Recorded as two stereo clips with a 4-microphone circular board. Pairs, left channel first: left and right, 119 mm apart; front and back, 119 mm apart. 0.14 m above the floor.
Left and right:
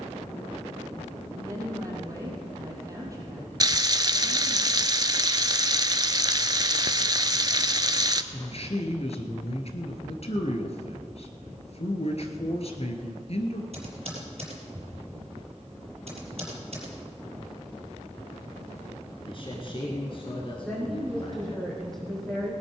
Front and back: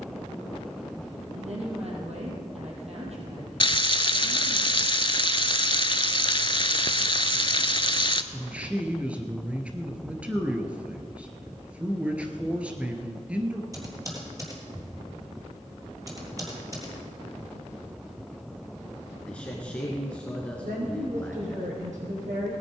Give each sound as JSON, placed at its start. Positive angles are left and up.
{"t": 1.4, "sound": "a woman speaking", "azimuth_deg": -150, "distance_m": 4.0}
{"t": 3.6, "sound": "frying", "azimuth_deg": -40, "distance_m": 0.5}
{"t": 8.3, "sound": "a man speaking", "azimuth_deg": 100, "distance_m": 1.9}
{"t": 13.7, "sound": "typing on a keyboard", "azimuth_deg": -120, "distance_m": 3.5}
{"t": 19.2, "sound": "a man speaking", "azimuth_deg": 75, "distance_m": 2.0}
{"t": 20.6, "sound": "a woman speaking", "azimuth_deg": 175, "distance_m": 5.5}